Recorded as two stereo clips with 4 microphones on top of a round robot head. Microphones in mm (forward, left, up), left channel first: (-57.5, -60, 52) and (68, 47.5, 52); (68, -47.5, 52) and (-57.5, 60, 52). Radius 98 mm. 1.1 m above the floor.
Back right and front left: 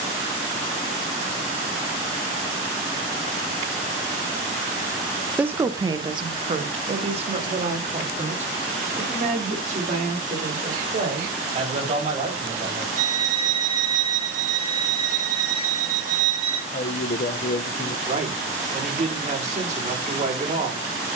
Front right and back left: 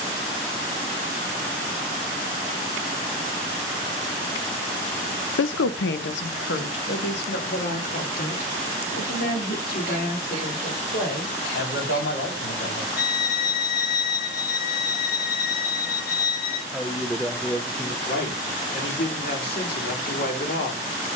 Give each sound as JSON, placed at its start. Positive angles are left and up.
{"t": 5.4, "sound": "a woman speaking", "azimuth_deg": -40, "distance_m": 0.5}
{"t": 11.6, "sound": "a man speaking", "azimuth_deg": -15, "distance_m": 3.0}
{"t": 13.0, "sound": "a violin", "azimuth_deg": -5, "distance_m": 1.5}
{"t": 16.7, "sound": "a man speaking", "azimuth_deg": -125, "distance_m": 0.6}
{"t": 18.1, "sound": "a man speaking", "azimuth_deg": -10, "distance_m": 3.0}